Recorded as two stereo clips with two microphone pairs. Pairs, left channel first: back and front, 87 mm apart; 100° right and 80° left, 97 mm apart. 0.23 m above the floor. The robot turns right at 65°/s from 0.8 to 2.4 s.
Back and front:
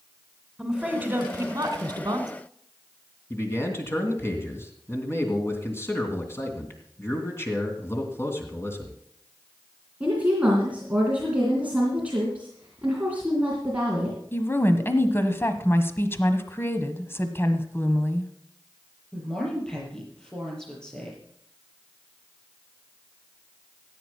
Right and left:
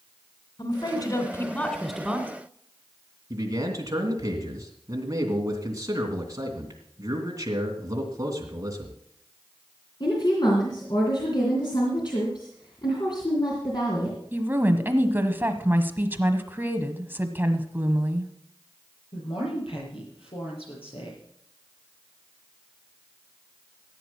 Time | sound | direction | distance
0.6 | a woman speaking | 85° right | 1.7 m
3.3 | a man speaking | 125° left | 2.5 m
10.0 | a woman speaking | 75° right | 3 m
14.3 | a woman speaking | 135° left | 1.3 m
19.1 | a woman speaking | 100° right | 6 m